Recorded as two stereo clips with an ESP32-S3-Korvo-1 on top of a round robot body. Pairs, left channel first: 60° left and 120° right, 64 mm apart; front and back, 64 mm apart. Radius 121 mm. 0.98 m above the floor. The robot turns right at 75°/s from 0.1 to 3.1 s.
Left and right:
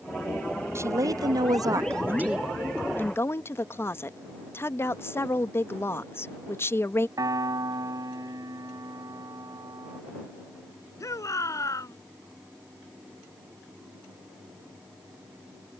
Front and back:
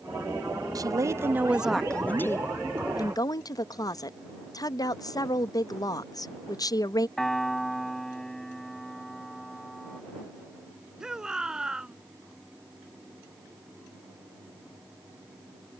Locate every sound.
0.8 s a woman speaking: 165° right; by 7.1 s 10° left
7.2 s a piano: 85° right
11.0 s a shout: 100° left